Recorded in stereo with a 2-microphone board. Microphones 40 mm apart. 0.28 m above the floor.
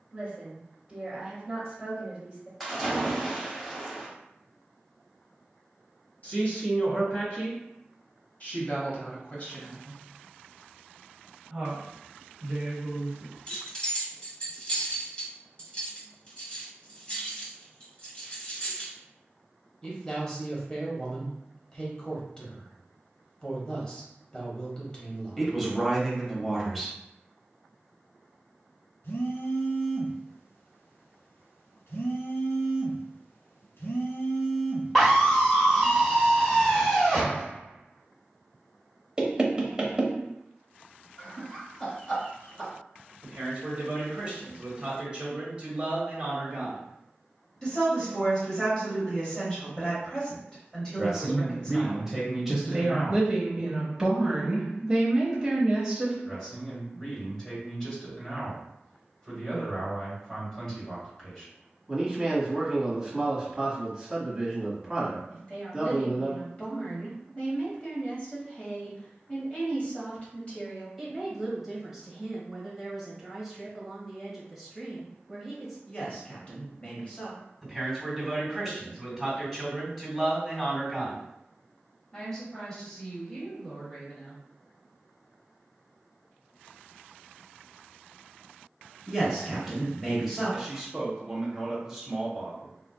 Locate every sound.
0.1 s a woman speaking: 20° right (ahead or behind), 1.4 m
2.6 s a splash: 5° left (ahead or behind), 1.3 m
6.2 s a man speaking: 40° left (ahead or behind), 1.3 m
8.4 s a woman speaking: 40° left (ahead or behind), 1.2 m
11.5 s a woman speaking: 25° right (ahead or behind), 1.3 m
13.5 s keys jangling: 25° left (ahead or behind), 1.3 m
19.8 s a man speaking: 20° left (ahead or behind), 1.0 m
25.4 s a man speaking: 5° left (ahead or behind), 1.0 m
29.0 s a phone buzzing: 70° left (ahead or behind), 0.8 m
35.0 s a scream: centre (ahead or behind), 1.7 m
39.2 s knocking: 20° right (ahead or behind), 0.6 m
41.2 s laughter: 20° left (ahead or behind), 1.0 m
43.2 s a man speaking: 20° right (ahead or behind), 1.0 m
47.6 s a woman speaking: 20° left (ahead or behind), 1.5 m
51.0 s a man speaking: 5° right (ahead or behind), 0.9 m
52.5 s a woman speaking: 10° right (ahead or behind), 1.0 m
56.2 s a man speaking: 10° left (ahead or behind), 1.6 m
61.9 s a man speaking: 15° right (ahead or behind), 1.4 m
65.3 s a woman speaking: 30° left (ahead or behind), 1.3 m
71.0 s a woman speaking: 5° right (ahead or behind), 1.2 m
75.9 s a man speaking: 30° left (ahead or behind), 1.2 m
77.6 s a man speaking: 5° left (ahead or behind), 1.9 m
82.1 s a woman speaking: 15° left (ahead or behind), 1.4 m
89.1 s a man speaking: 10° right (ahead or behind), 1.6 m
90.5 s a man speaking: 10° right (ahead or behind), 0.9 m